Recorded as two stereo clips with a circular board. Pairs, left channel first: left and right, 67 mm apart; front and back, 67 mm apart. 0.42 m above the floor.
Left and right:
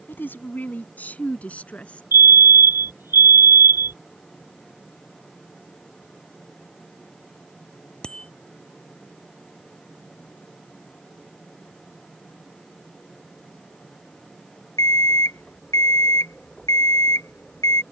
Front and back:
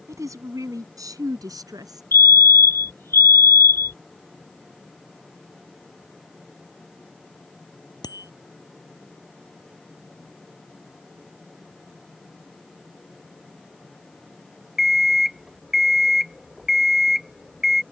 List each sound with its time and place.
0.1 s a woman speaking: 145° left; by 2.0 s 160° left
2.1 s a fire alarm: 45° right
8.0 s a bicycle bell: 10° left
14.8 s an alarm clock: 95° left